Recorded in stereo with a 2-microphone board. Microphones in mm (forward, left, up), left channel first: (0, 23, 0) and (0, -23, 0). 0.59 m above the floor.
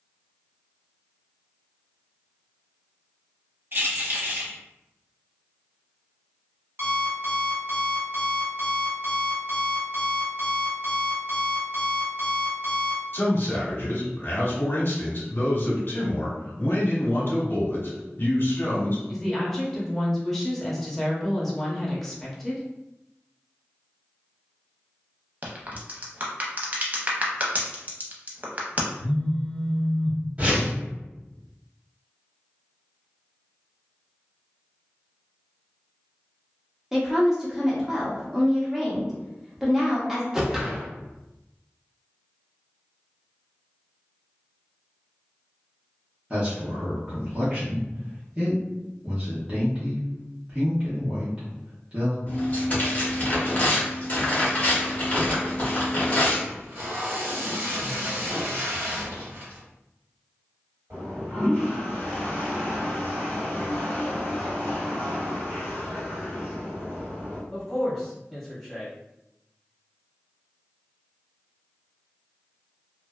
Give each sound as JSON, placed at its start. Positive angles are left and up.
{"t": 3.7, "sound": "keys jangling", "side_deg": -55, "distance_m": 0.9}
{"t": 6.8, "sound": "an alarm clock", "side_deg": -60, "distance_m": 1.4}
{"t": 13.1, "sound": "a man speaking", "side_deg": 50, "distance_m": 0.9}
{"t": 19.1, "sound": "a woman speaking", "side_deg": 5, "distance_m": 0.8}
{"t": 25.4, "sound": "a crack", "side_deg": -35, "distance_m": 0.5}
{"t": 29.0, "sound": "a phone buzzing", "side_deg": 10, "distance_m": 1.5}
{"t": 30.4, "sound": "a whoosh", "side_deg": -30, "distance_m": 1.3}
{"t": 36.9, "sound": "a woman speaking", "side_deg": -10, "distance_m": 0.8}
{"t": 40.3, "sound": "a whoosh", "side_deg": -15, "distance_m": 0.5}
{"t": 46.3, "sound": "a man speaking", "side_deg": -30, "distance_m": 0.8}
{"t": 52.3, "sound": "tearing paper", "side_deg": 30, "distance_m": 1.1}
{"t": 56.5, "sound": "tape being pulled", "side_deg": -55, "distance_m": 1.3}
{"t": 60.9, "sound": "a toilet flushing", "side_deg": -50, "distance_m": 1.7}
{"t": 67.5, "sound": "a man speaking", "side_deg": 5, "distance_m": 1.2}